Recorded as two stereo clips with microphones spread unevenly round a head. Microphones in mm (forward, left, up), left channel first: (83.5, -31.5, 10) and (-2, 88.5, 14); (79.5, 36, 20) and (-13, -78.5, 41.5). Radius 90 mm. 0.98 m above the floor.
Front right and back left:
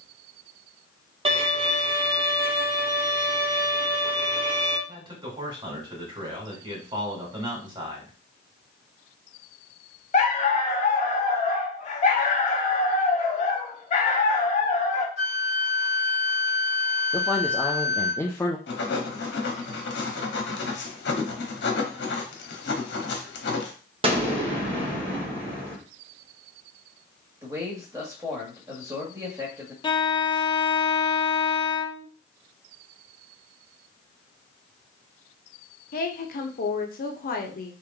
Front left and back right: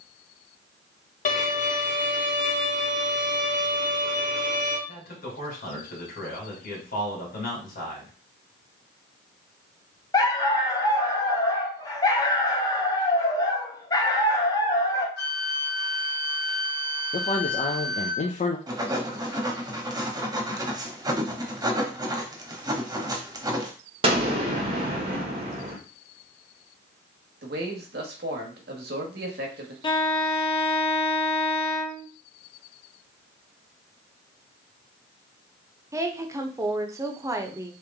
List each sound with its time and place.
1.2 s a violin: 75° left, 1.3 m
4.9 s a man speaking: 70° left, 2 m
10.1 s a dog barking: 15° right, 0.9 m
15.2 s a flute: 80° left, 1.6 m
17.1 s a man speaking: 20° left, 0.7 m
18.7 s writing: 65° right, 1.0 m
24.0 s an explosion: 175° left, 1.4 m
27.4 s a man speaking: 160° right, 1.2 m
29.8 s a violin: 5° right, 0.5 m
35.9 s a woman speaking: 55° right, 0.9 m